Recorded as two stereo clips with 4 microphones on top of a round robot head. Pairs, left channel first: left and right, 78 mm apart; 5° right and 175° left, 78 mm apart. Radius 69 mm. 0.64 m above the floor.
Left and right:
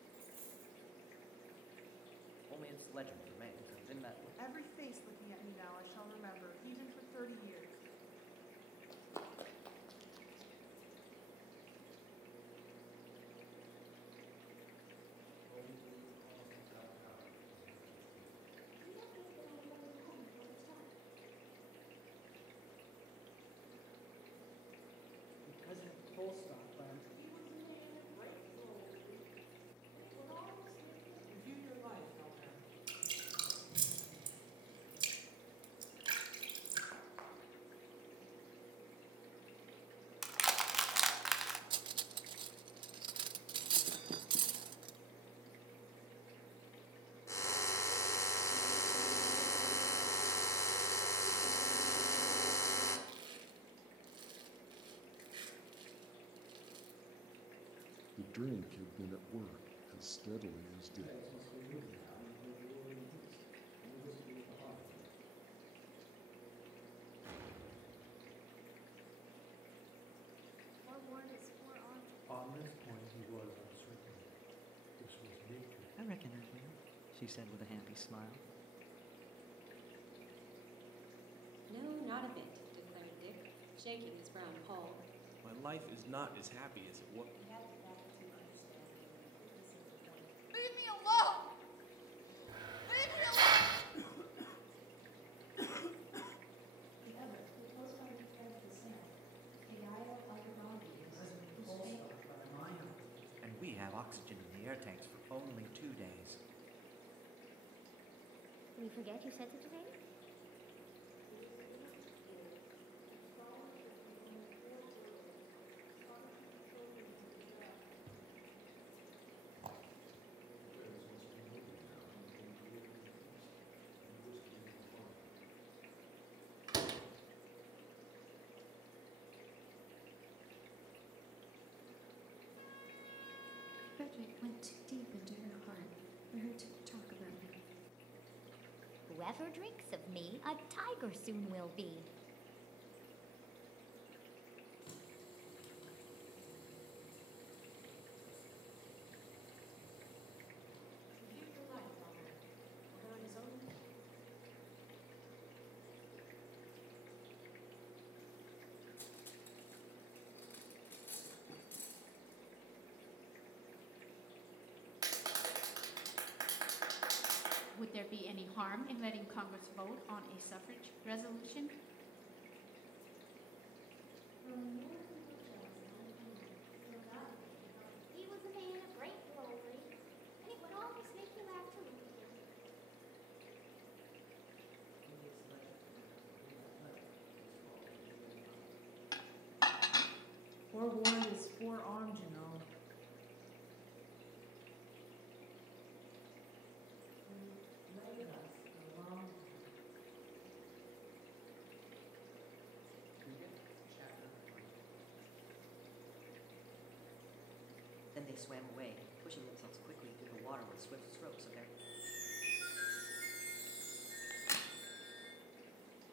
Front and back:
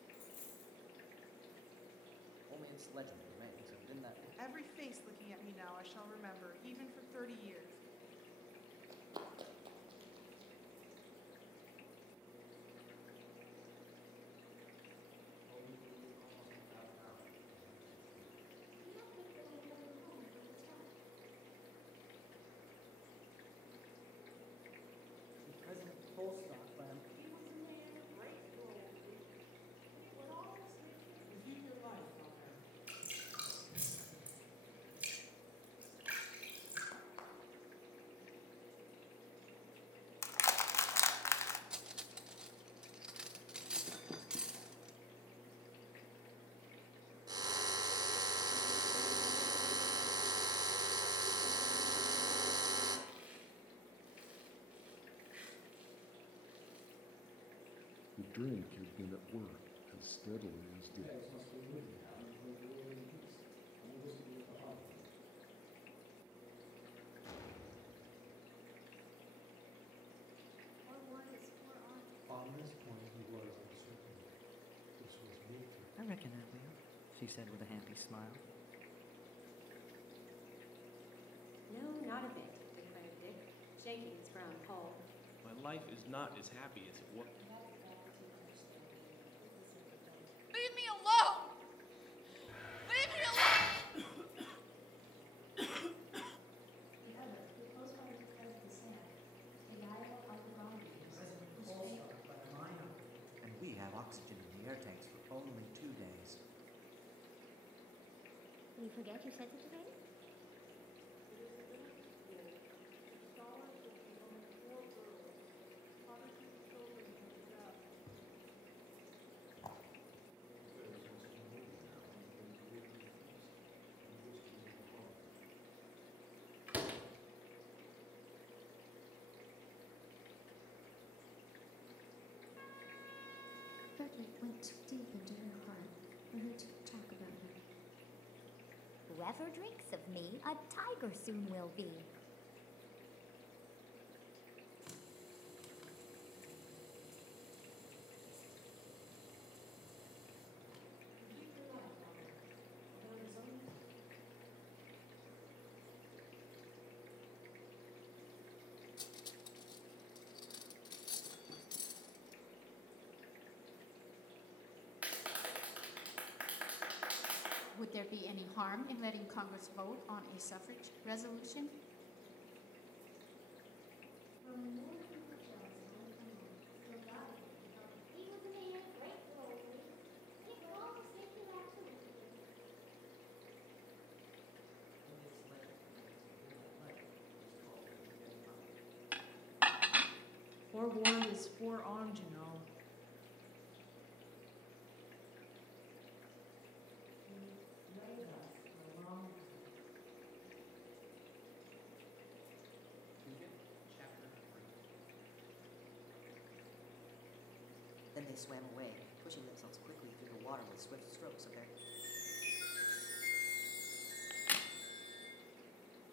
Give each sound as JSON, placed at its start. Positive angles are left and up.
{"t": 0.1, "sound": "a dropped coin", "azimuth_deg": -20, "distance_m": 4.5}
{"t": 2.5, "sound": "a man speaking", "azimuth_deg": 155, "distance_m": 1.2}
{"t": 4.4, "sound": "a woman speaking", "azimuth_deg": 80, "distance_m": 1.3}
{"t": 8.9, "sound": "running footsteps", "azimuth_deg": 130, "distance_m": 1.2}
{"t": 15.5, "sound": "a man speaking", "azimuth_deg": 105, "distance_m": 7.0}
{"t": 18.8, "sound": "a woman speaking", "azimuth_deg": 90, "distance_m": 7.5}
{"t": 25.5, "sound": "a man speaking", "azimuth_deg": 115, "distance_m": 1.1}
{"t": 27.1, "sound": "a woman speaking", "azimuth_deg": 120, "distance_m": 2.5}
{"t": 31.3, "sound": "a woman speaking", "azimuth_deg": -20, "distance_m": 2.5}
{"t": 32.9, "sound": "dripping", "azimuth_deg": -110, "distance_m": 2.0}
{"t": 36.9, "sound": "a crack", "azimuth_deg": -15, "distance_m": 2.0}
{"t": 40.2, "sound": "crushing", "azimuth_deg": -5, "distance_m": 1.0}
{"t": 41.7, "sound": "cutlery clinking", "azimuth_deg": -105, "distance_m": 0.5}
{"t": 47.3, "sound": "a drill", "azimuth_deg": 140, "distance_m": 1.4}
{"t": 53.1, "sound": "crushing", "azimuth_deg": -105, "distance_m": 1.3}
{"t": 58.2, "sound": "a man speaking", "azimuth_deg": -10, "distance_m": 0.5}
{"t": 60.9, "sound": "a man speaking", "azimuth_deg": 15, "distance_m": 5.0}
{"t": 67.2, "sound": "an explosion", "azimuth_deg": -40, "distance_m": 1.3}
{"t": 70.9, "sound": "a woman speaking", "azimuth_deg": -140, "distance_m": 1.6}
{"t": 72.3, "sound": "a man speaking", "azimuth_deg": 155, "distance_m": 1.3}
{"t": 76.0, "sound": "a man speaking", "azimuth_deg": 30, "distance_m": 0.5}
{"t": 81.7, "sound": "a woman speaking", "azimuth_deg": -70, "distance_m": 1.4}
{"t": 85.4, "sound": "a man speaking", "azimuth_deg": -65, "distance_m": 0.7}
{"t": 87.3, "sound": "a woman speaking", "azimuth_deg": 155, "distance_m": 3.0}
{"t": 90.5, "sound": "a shout", "azimuth_deg": 85, "distance_m": 0.9}
{"t": 92.5, "sound": "a hiss", "azimuth_deg": -90, "distance_m": 1.1}
{"t": 93.9, "sound": "a cough", "azimuth_deg": 85, "distance_m": 0.6}
{"t": 97.0, "sound": "a woman speaking", "azimuth_deg": 45, "distance_m": 6.0}
{"t": 101.0, "sound": "a man speaking", "azimuth_deg": 105, "distance_m": 4.0}
{"t": 103.4, "sound": "a man speaking", "azimuth_deg": -150, "distance_m": 1.1}
{"t": 108.8, "sound": "a woman speaking", "azimuth_deg": -135, "distance_m": 0.8}
{"t": 111.3, "sound": "a woman speaking", "azimuth_deg": 70, "distance_m": 1.7}
{"t": 118.1, "sound": "a thud", "azimuth_deg": -65, "distance_m": 1.0}
{"t": 120.6, "sound": "a man speaking", "azimuth_deg": 105, "distance_m": 2.5}
{"t": 126.7, "sound": "a door slam", "azimuth_deg": -115, "distance_m": 1.0}
{"t": 132.6, "sound": "a trumpet", "azimuth_deg": 55, "distance_m": 4.5}
{"t": 134.0, "sound": "a woman speaking", "azimuth_deg": 0, "distance_m": 1.2}
{"t": 139.1, "sound": "a woman speaking", "azimuth_deg": -10, "distance_m": 0.5}
{"t": 144.8, "sound": "a running tap", "azimuth_deg": 90, "distance_m": 1.8}
{"t": 151.2, "sound": "a woman speaking", "azimuth_deg": 170, "distance_m": 3.5}
{"t": 153.7, "sound": "a gunshot", "azimuth_deg": -70, "distance_m": 1.7}
{"t": 159.0, "sound": "cutlery clinking", "azimuth_deg": 25, "distance_m": 0.8}
{"t": 165.0, "sound": "a clap", "azimuth_deg": -115, "distance_m": 1.3}
{"t": 167.7, "sound": "a woman speaking", "azimuth_deg": 25, "distance_m": 1.0}
{"t": 174.4, "sound": "a woman speaking", "azimuth_deg": 20, "distance_m": 7.0}
{"t": 178.1, "sound": "a woman speaking", "azimuth_deg": -175, "distance_m": 1.9}
{"t": 185.0, "sound": "a man speaking", "azimuth_deg": 90, "distance_m": 6.0}
{"t": 189.1, "sound": "dishes clattering", "azimuth_deg": 110, "distance_m": 0.7}
{"t": 190.7, "sound": "a woman speaking", "azimuth_deg": 80, "distance_m": 1.2}
{"t": 197.2, "sound": "a woman speaking", "azimuth_deg": -5, "distance_m": 3.5}
{"t": 203.2, "sound": "a man speaking", "azimuth_deg": -80, "distance_m": 1.5}
{"t": 208.2, "sound": "a man speaking", "azimuth_deg": 15, "distance_m": 1.2}
{"t": 211.8, "sound": "a chime", "azimuth_deg": 20, "distance_m": 7.5}
{"t": 214.3, "sound": "a crack", "azimuth_deg": 55, "distance_m": 1.1}